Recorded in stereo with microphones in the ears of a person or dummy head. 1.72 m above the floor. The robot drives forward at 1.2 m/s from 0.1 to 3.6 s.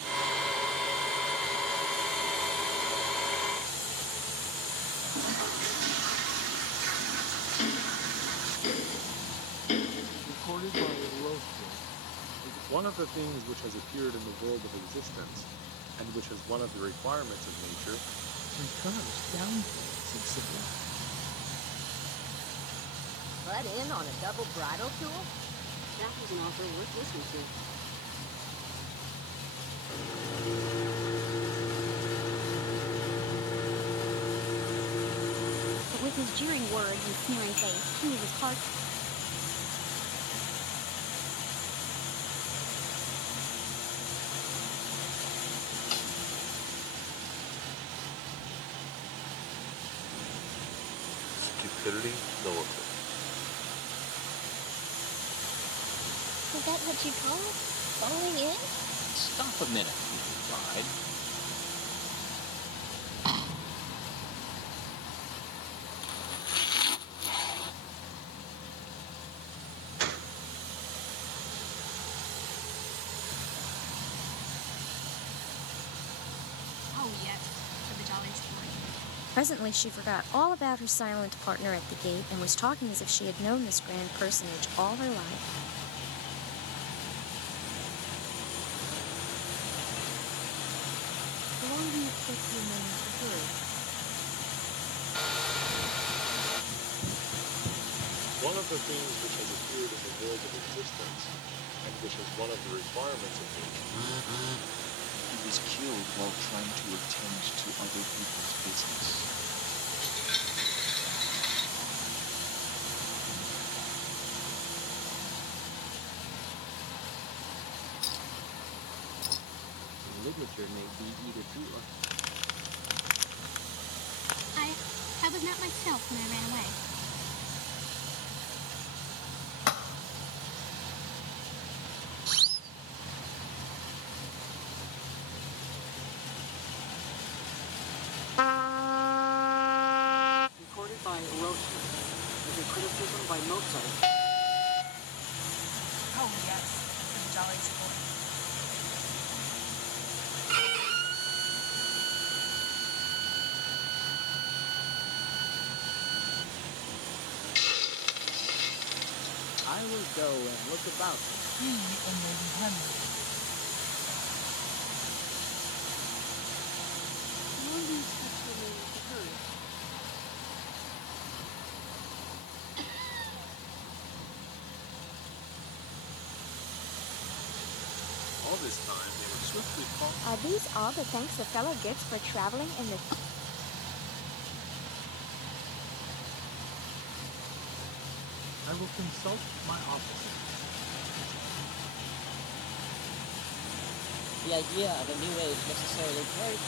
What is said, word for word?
Recorded by Elohim is one of the things which has appeared in the world of existence, and which is one of the requirements of nature, recurs downwards and sublime. Butt in on a double bridle tool? That was an offer worth listening to. With his jeering words and sneering face, he was his card. Stupidity, no one. Is that what you call it? Falling in? Stop a minute, you bride. Oh yes, for the jolly story. Presently she forgot all about her silent partner at the gate and was talking as if she had known this grand personage all her life. How long do you expect your name to do? One of the things which has appeared in the world of existence, and which is one of the requirements of nature. He was killed while trying to attend to other people's business. Ligature may be either true or... I... I was not myself when I ran away. Recorded by Elohim as a criticism by Mozart. Oh yes, the jolly sport. I will go and look about. He and Lady Henry. How long do you speak to me to hurry? All this time, they were swiftly following. Are these all the thanks a fellow gets for traveling in the... I will consult my officer. The idea of a new age necessarily carried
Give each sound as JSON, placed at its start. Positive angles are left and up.
{"t": 5.1, "sound": "a toilet flushing", "side_deg": -65}
{"t": 7.6, "sound": "ticking", "side_deg": 40}
{"t": 10.3, "sound": "a man speaking", "side_deg": 45}
{"t": 12.7, "sound": "a man speaking", "side_deg": -85}
{"t": 18.6, "sound": "a man speaking", "side_deg": -55}
{"t": 23.4, "sound": "a woman speaking", "side_deg": -15}
{"t": 26.0, "sound": "a woman speaking", "side_deg": -70}
{"t": 29.9, "sound": "a microwave", "side_deg": 25}
{"t": 35.9, "sound": "a woman speaking", "side_deg": -25}
{"t": 37.6, "sound": "a bell", "side_deg": 50}
{"t": 45.9, "sound": "a snare drum", "side_deg": 45}
{"t": 51.4, "sound": "a man speaking", "side_deg": -10}
{"t": 56.5, "sound": "a woman speaking", "side_deg": -40}
{"t": 59.1, "sound": "a man speaking", "side_deg": 25}
{"t": 63.2, "sound": "an explosion", "side_deg": -25}
{"t": 66.0, "sound": "chopping", "side_deg": 30}
{"t": 70.0, "sound": "a gunshot", "side_deg": -60}
{"t": 76.9, "sound": "a woman speaking", "side_deg": -55}
{"t": 79.4, "sound": "a woman speaking", "side_deg": 75}
{"t": 91.6, "sound": "a woman speaking", "side_deg": -40}
{"t": 95.1, "sound": "a hair dryer", "side_deg": 0}
{"t": 96.7, "sound": "running footsteps", "side_deg": -45}
{"t": 98.4, "sound": "a man speaking", "side_deg": -35}
{"t": 103.9, "sound": "a phone buzzing", "side_deg": -20}
{"t": 105.3, "sound": "a man speaking", "side_deg": -45}
{"t": 110.0, "sound": "a chime", "side_deg": 0}
{"t": 118.0, "sound": "a clink", "side_deg": 55}
{"t": 120.1, "sound": "a man speaking", "side_deg": -75}
{"t": 122.0, "sound": "crumpling", "side_deg": 50}
{"t": 124.6, "sound": "a woman speaking", "side_deg": -50}
{"t": 129.7, "sound": "a thud", "side_deg": 70}
{"t": 132.3, "sound": "a siren", "side_deg": -60}
{"t": 138.4, "sound": "a trumpet", "side_deg": 85}
{"t": 140.6, "sound": "a man speaking", "side_deg": 25}
{"t": 144.0, "sound": "an alarm", "side_deg": 40}
{"t": 146.1, "sound": "a woman speaking", "side_deg": 65}
{"t": 150.5, "sound": "a violin", "side_deg": -45}
{"t": 157.6, "sound": "a hiss", "side_deg": 70}
{"t": 159.7, "sound": "a man speaking", "side_deg": 65}
{"t": 161.6, "sound": "a woman speaking", "side_deg": 60}
{"t": 167.6, "sound": "a woman speaking", "side_deg": 65}
{"t": 172.8, "sound": "laughter", "side_deg": -50}
{"t": 178.4, "sound": "a man speaking", "side_deg": 80}
{"t": 180.2, "sound": "a woman speaking", "side_deg": 30}
{"t": 183.1, "sound": "a splash", "side_deg": 85}
{"t": 188.7, "sound": "a man speaking", "side_deg": -80}
{"t": 194.4, "sound": "a man speaking", "side_deg": 25}